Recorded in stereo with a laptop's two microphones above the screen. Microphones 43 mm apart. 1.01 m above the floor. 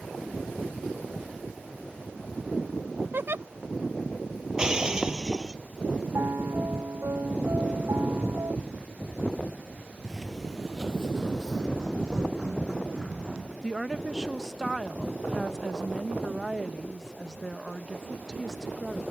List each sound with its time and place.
3.1 s a giggle: 55° right (ahead or behind)
4.5 s breaking glass: 20° right (ahead or behind)
6.1 s a piano: 85° right
10.0 s footsteps: 5° left (ahead or behind); by 13.5 s 15° right (ahead or behind)
13.6 s a woman speaking: 10° right (ahead or behind)